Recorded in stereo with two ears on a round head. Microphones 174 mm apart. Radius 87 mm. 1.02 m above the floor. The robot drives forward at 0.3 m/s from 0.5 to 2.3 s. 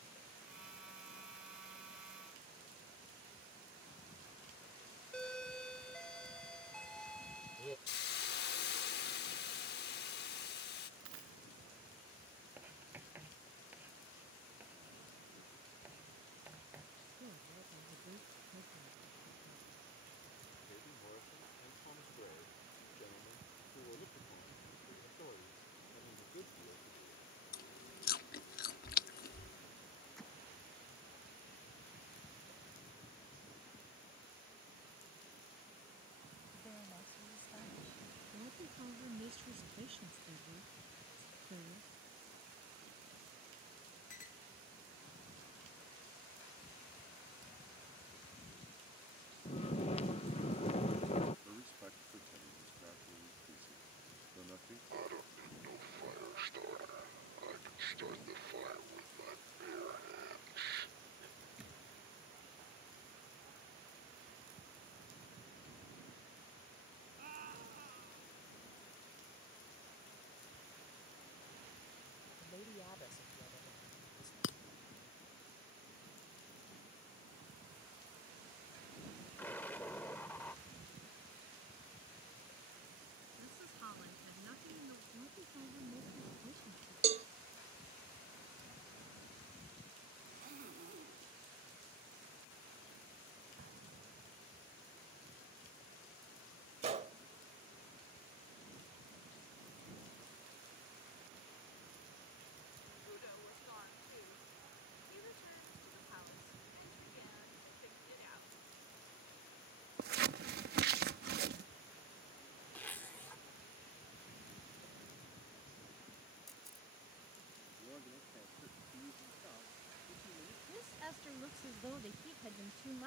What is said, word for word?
Mistress Patience, Edward. Curious. Her respect for Teddy was gradually increasing, though nothing. I don't need no fire starter. I can start the fire with my bare hands. Lady Abbess, if you ever heard. Missus Holland had nothing in the world besides her Mistress Patience. Miss Esther looks as though the heat had been too much.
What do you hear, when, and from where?
5.1 s a doorbell: 5° left (ahead or behind)
7.9 s a hiss: 55° left (ahead or behind)
11.0 s a dropped coin: 70° right (ahead or behind)
12.6 s writing: 10° right (ahead or behind)
17.2 s a man speaking: 45° right (ahead or behind)
20.7 s a man speaking: 40° left (ahead or behind)
27.5 s chewing: 50° left (ahead or behind)
30.2 s hammering: centre (ahead or behind)
36.5 s a woman speaking: 10° left (ahead or behind)
38.3 s a woman speaking: 30° right (ahead or behind)
44.1 s a clink: 40° left (ahead or behind)
49.5 s snoring: 30° left (ahead or behind)
51.5 s a man speaking: 10° right (ahead or behind)
54.9 s laughter: 55° right (ahead or behind)
61.6 s a thud: 5° right (ahead or behind)
67.2 s a scream: 45° right (ahead or behind)
72.4 s a woman speaking: 20° left (ahead or behind)
74.4 s breaking glass: 70° left (ahead or behind)
79.4 s an explosion: 10° left (ahead or behind)
83.4 s a woman speaking: 85° right
85.1 s a woman speaking: 20° right (ahead or behind)
87.0 s a cowbell: 35° right (ahead or behind)
90.3 s a zipper: 45° right (ahead or behind)
93.6 s an explosion: 50° right (ahead or behind)
96.8 s a gunshot: 35° right (ahead or behind)
103.0 s a woman speaking: 85° left
110.0 s scissors: 50° right (ahead or behind)
112.8 s a zipper: 10° left (ahead or behind)
116.5 s a camera shutter: centre (ahead or behind)
117.8 s a man speaking: 5° left (ahead or behind)
120.7 s a woman speaking: 5° right (ahead or behind)